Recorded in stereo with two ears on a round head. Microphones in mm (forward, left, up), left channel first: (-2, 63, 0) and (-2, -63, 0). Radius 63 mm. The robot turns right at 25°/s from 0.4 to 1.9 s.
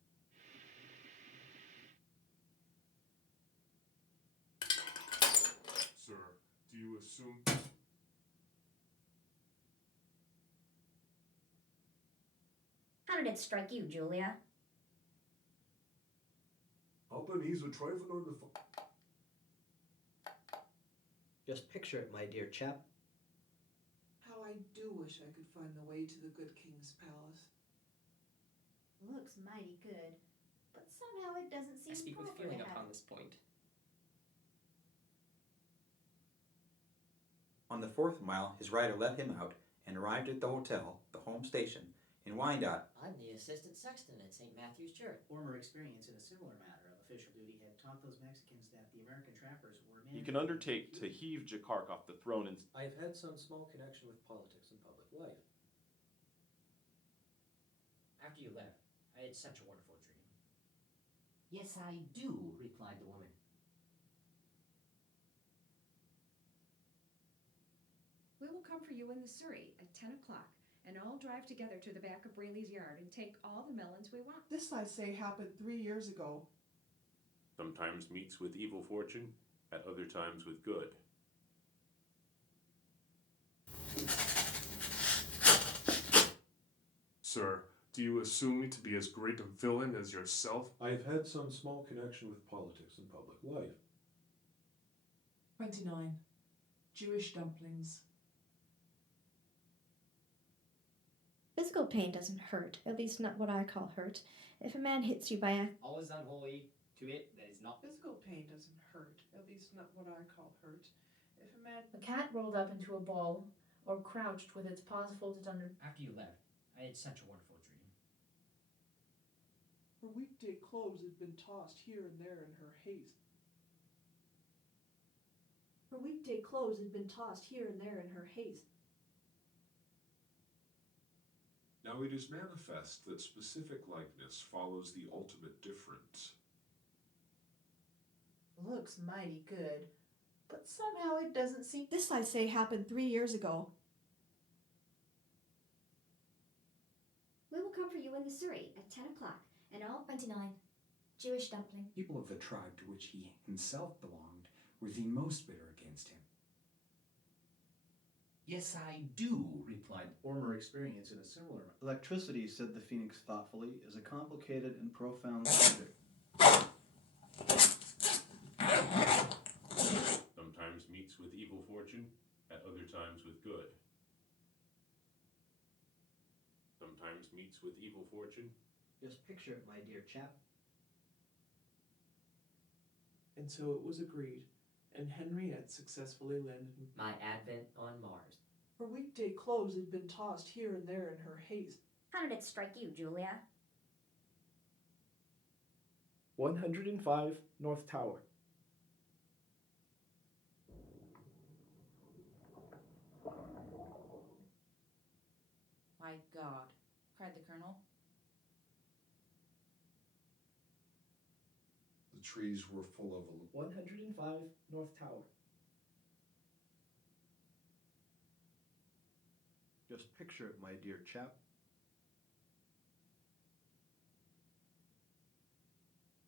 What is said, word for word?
Sir, do you assume... How did it strike you, Julia? Albanese a trifle on the phone. Just picture it, my dear chap. How I do wish I could find the way to the good king's palace. Looks mighty good, but somehow it doesn't seem I speak with feeling upon this point. On the fourth mile, his rider let him out and arrived at the hotel, the home station, in Wyandotte. I'm the assistant sexton at Saint Matthew's Church. Former experience in a similar matter of official duty had taught those Mexicans that the American trappers were... You can undertake to heave Jakark off the throne and... I have had some small connection with politics and public life. After you left, I had such a wonderful dream. Yes, I do, replied the woman. We will come for you in the Surrey at ten o'clock. And all drive together to the back of Braley's yard and take all the melons we want. This, I say, happened three years ago. Sometimes meets with evil fortune, at other times with good. Sir, do you assume me to be as great a villain as yourself? I have had some small connection with politics and public life. twenty-nine. Jewish dumplings. Physical pain doesn't hurt, at least not what I call hurt. If a man hits you by a... All is unholy to it that is not... Physical pain doesn't hurt, at least not what I call hurt. If a man... A cat rolled up into a ball, or crouched with its paws folded under... After you left, I had such a wonderful dream. Her weekday clothes had been tossed here and there in her haste. Her weekday clothes had been tossed here and there in her haste. Now it is manifest that specific likeness follows the ultimate difference. Looks mighty good, but somehow it doesn't seem... This, I say, happened three years ago. We will come for you in the Surrey at ten o'clock, and all... twenty-nine. Jewish dumpling. People of the tribe to which he himself belonged were the most bitter against him. Yes, I do, replied. Former experience in a similar... Electricity, said the Phoenix thoughtfully, is a complicated and profound subject. Sometimes meets with evil fortune, at other times with good. Sometimes meets with evil fortune. Just picture it, my dear chap. And so it was agreed, and Henriette successfully landed in my advent on Mars. Her weekday clothes had been tossed here and there in her haste. How did it strike you, Julia? one hundred five North Tower. My God, cried the colonel. The trees were full of... one hundred five North Tower. Just picture it, my dear chap.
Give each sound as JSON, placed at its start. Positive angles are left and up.
{"t": 4.6, "sound": "crushing", "side_deg": 30, "distance_m": 0.6}
{"t": 6.0, "sound": "a man speaking", "side_deg": -30, "distance_m": 2.5}
{"t": 7.5, "sound": "a thud", "side_deg": -5, "distance_m": 1.3}
{"t": 13.1, "sound": "a woman speaking", "side_deg": -50, "distance_m": 1.1}
{"t": 17.1, "sound": "a man speaking", "side_deg": -30, "distance_m": 1.5}
{"t": 18.6, "sound": "an alarm clock", "side_deg": 25, "distance_m": 0.6}
{"t": 21.5, "sound": "a man speaking", "side_deg": 45, "distance_m": 0.7}
{"t": 24.2, "sound": "a woman speaking", "side_deg": -40, "distance_m": 2.0}
{"t": 29.0, "sound": "a woman speaking", "side_deg": -45, "distance_m": 1.3}
{"t": 31.9, "sound": "a man speaking", "side_deg": -65, "distance_m": 0.9}
{"t": 37.7, "sound": "a man speaking", "side_deg": -15, "distance_m": 0.8}
{"t": 43.0, "sound": "a man speaking", "side_deg": -65, "distance_m": 1.4}
{"t": 45.3, "sound": "a man speaking", "side_deg": -50, "distance_m": 1.9}
{"t": 50.1, "sound": "a man speaking", "side_deg": -10, "distance_m": 0.6}
{"t": 52.7, "sound": "a man speaking", "side_deg": -30, "distance_m": 1.2}
{"t": 58.2, "sound": "a man speaking", "side_deg": -30, "distance_m": 2.0}
{"t": 61.5, "sound": "a man speaking", "side_deg": -35, "distance_m": 0.8}
{"t": 68.4, "sound": "a woman speaking", "side_deg": -70, "distance_m": 0.9}
{"t": 74.5, "sound": "a woman speaking", "side_deg": -30, "distance_m": 0.7}
{"t": 77.6, "sound": "a man speaking", "side_deg": -20, "distance_m": 0.6}
{"t": 83.7, "sound": "writing", "side_deg": 10, "distance_m": 0.6}
{"t": 87.2, "sound": "a man speaking", "side_deg": 25, "distance_m": 0.7}
{"t": 90.8, "sound": "a man speaking", "side_deg": -30, "distance_m": 0.9}
{"t": 95.6, "sound": "a woman speaking", "side_deg": -20, "distance_m": 2.0}
{"t": 101.6, "sound": "a woman speaking", "side_deg": -35, "distance_m": 0.6}
{"t": 105.8, "sound": "a man speaking", "side_deg": -65, "distance_m": 2.0}
{"t": 107.8, "sound": "a woman speaking", "side_deg": -40, "distance_m": 2.5}
{"t": 111.9, "sound": "a woman speaking", "side_deg": -35, "distance_m": 1.9}
{"t": 115.8, "sound": "a man speaking", "side_deg": -60, "distance_m": 1.2}
{"t": 120.0, "sound": "a woman speaking", "side_deg": 40, "distance_m": 0.6}
{"t": 125.9, "sound": "a woman speaking", "side_deg": -20, "distance_m": 2.0}
{"t": 131.8, "sound": "a man speaking", "side_deg": -55, "distance_m": 1.5}
{"t": 138.6, "sound": "a woman speaking", "side_deg": -30, "distance_m": 2.0}
{"t": 141.9, "sound": "a woman speaking", "side_deg": -35, "distance_m": 0.6}
{"t": 147.5, "sound": "a woman speaking", "side_deg": -60, "distance_m": 2.5}
{"t": 150.1, "sound": "a woman speaking", "side_deg": -25, "distance_m": 1.3}
{"t": 152.0, "sound": "a man speaking", "side_deg": -35, "distance_m": 0.8}
{"t": 158.5, "sound": "a man speaking", "side_deg": -65, "distance_m": 1.0}
{"t": 160.2, "sound": "a man speaking", "side_deg": -35, "distance_m": 1.4}
{"t": 161.8, "sound": "a man speaking", "side_deg": -5, "distance_m": 0.9}
{"t": 165.4, "sound": "a zipper", "side_deg": 40, "distance_m": 0.6}
{"t": 170.4, "sound": "a man speaking", "side_deg": -20, "distance_m": 2.5}
{"t": 176.8, "sound": "a man speaking", "side_deg": -30, "distance_m": 1.2}
{"t": 179.0, "sound": "a man speaking", "side_deg": -45, "distance_m": 1.2}
{"t": 183.4, "sound": "a woman speaking", "side_deg": -50, "distance_m": 1.9}
{"t": 186.9, "sound": "a man speaking", "side_deg": -65, "distance_m": 1.7}
{"t": 188.8, "sound": "a woman speaking", "side_deg": -25, "distance_m": 2.0}
{"t": 192.1, "sound": "a woman speaking", "side_deg": -15, "distance_m": 0.8}
{"t": 196.4, "sound": "a man speaking", "side_deg": -10, "distance_m": 0.6}
{"t": 200.7, "sound": "a splash", "side_deg": 20, "distance_m": 0.7}
{"t": 206.0, "sound": "a woman speaking", "side_deg": -30, "distance_m": 0.8}
{"t": 212.1, "sound": "a man speaking", "side_deg": -65, "distance_m": 1.7}
{"t": 213.5, "sound": "a man speaking", "side_deg": -65, "distance_m": 1.6}
{"t": 219.9, "sound": "a man speaking", "side_deg": -15, "distance_m": 0.6}